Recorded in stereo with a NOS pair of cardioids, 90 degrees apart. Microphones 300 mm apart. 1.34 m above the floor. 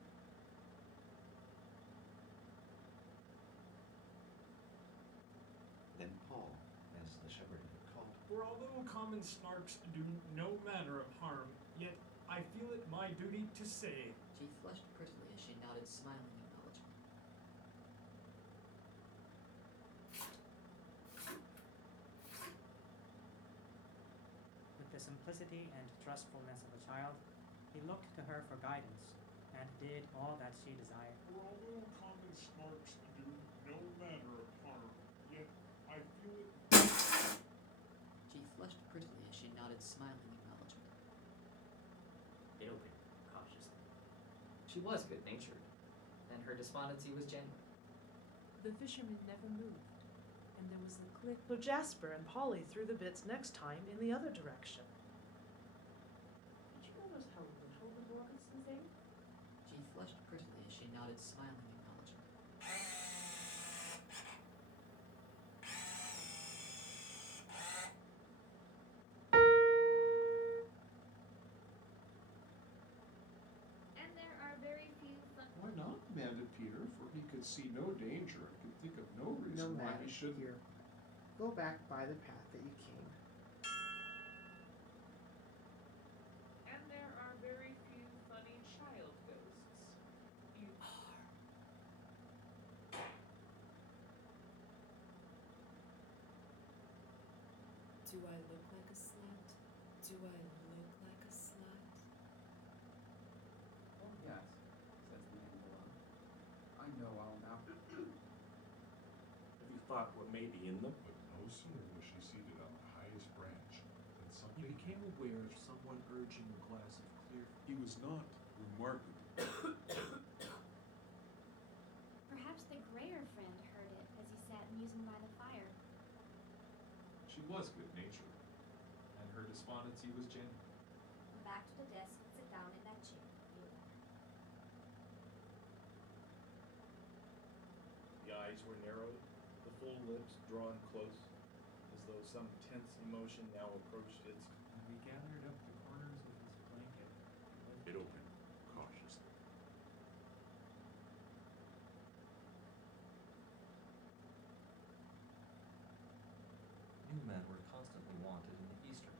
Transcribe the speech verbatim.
Then Paul, as the shepherd had called, "For although common snarks do no manner of harm, yet I feel it my duty to say." She flushed prettily as she nodded, smiling acknowledgement. With the simplicity and trustfulness of a child, he looked to her for guidance, and did all that she desired. "For although common snarks do no manner of harm, yet I feel it..." She flushed prettily as she nodded, smiling acknowledgement. It opened cautiously. She was good-natured, and her despondency was genuine. The fisherman never moved, and there was the click. So Jasper and Polly threw the bits next time in the other direction. Did you notice how little the rockets can think? She flushed prettily as she nodded, smiling acknowledgement. And there are very few fun. Why not? Demanded Peter, for he could see no danger and could think of no reason no why he shouldn't. Here. Go back by the path that you came. And there are very few funny child ghosts. You are. Do I look like a slut? Do I look like a slut? Oh, yes, says the man below. I know all now. Have you thought what may be in them? But no sooner was she seated on the highest branch than something... You became aware of someone urging a glass of clear... He was not remarkable. Perhaps the grayer friend heard it as he sat musing by the fire. She was good-natured, and her despondency was genuine. Go back to the desk and sit down in that chair. The eyes were narrowed, the full lips drawn close, as though some tense emotion now approached its... And we gathered up the corners of his blanket. It opened cautiously. New men were constantly wanted in the eastern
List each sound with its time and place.
5.9 s a man speaking: 20° left, 0.5 m; by 8.2 s 45° left, 1.7 m
8.3 s a man speaking: 55° right, 0.8 m
14.3 s a man speaking: 30° left, 0.9 m
20.1 s a splash: 60° left, 1.9 m
24.8 s a man speaking: 40° left, 0.6 m
31.2 s a man speaking: 25° left, 1.0 m
36.7 s breaking glass: 60° left, 1.9 m
38.3 s a man speaking: 45° left, 0.7 m
42.6 s a man speaking: 50° left, 1.0 m
44.7 s a man speaking: 45° left, 1.1 m
48.6 s a woman speaking: 65° left, 0.6 m
51.5 s a woman speaking: straight ahead, 0.5 m
56.7 s a woman speaking: 55° left, 1.6 m
59.7 s a man speaking: 60° left, 1.6 m
62.6 s a camera shutter: 45° left, 1.1 m
69.3 s a piano: 40° right, 0.5 m
74.0 s a woman speaking: 40° left, 1.4 m
75.5 s a man speaking: 25° left, 1.0 m
79.5 s a man speaking: 30° left, 0.5 m
83.6 s a chime: 40° left, 1.4 m
86.7 s a woman speaking: 65° left, 1.7 m
90.8 s whispering: 30° left, 0.6 m
92.9 s a gunshot: 35° left, 1.3 m
98.0 s a woman speaking: 25° left, 0.7 m
104.0 s a man speaking: 55° left, 1.8 m
107.7 s throat clearing: 35° left, 0.8 m
109.6 s a man speaking: 50° left, 1.3 m
111.0 s a man speaking: 55° left, 1.8 m
114.5 s a man speaking: 70° right, 0.9 m
117.7 s a man speaking: 50° left, 0.6 m
119.4 s a cough: 65° left, 1.3 m
122.3 s a woman speaking: 50° left, 0.8 m
127.3 s a man speaking: 50° left, 1.9 m
131.3 s a woman speaking: 60° left, 1.3 m
138.2 s a man speaking: 30° left, 0.8 m
144.7 s a man speaking: 70° left, 1.1 m
147.9 s a man speaking: 45° right, 0.5 m
157.0 s a man speaking: 65° right, 0.8 m